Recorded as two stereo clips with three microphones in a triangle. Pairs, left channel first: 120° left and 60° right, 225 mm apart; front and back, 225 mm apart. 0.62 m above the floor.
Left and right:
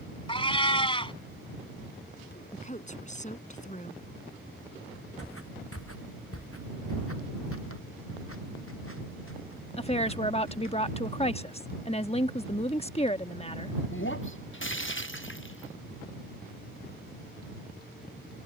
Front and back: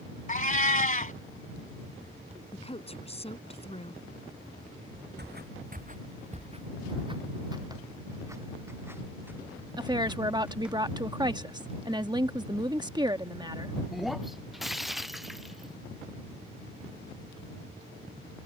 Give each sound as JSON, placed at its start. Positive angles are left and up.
{"t": 0.3, "sound": "a cat meowing", "azimuth_deg": 55}
{"t": 2.5, "sound": "a woman speaking", "azimuth_deg": 65}
{"t": 5.2, "sound": "footsteps", "azimuth_deg": 140}
{"t": 9.8, "sound": "a woman speaking", "azimuth_deg": 130}
{"t": 13.9, "sound": "breaking glass", "azimuth_deg": 90}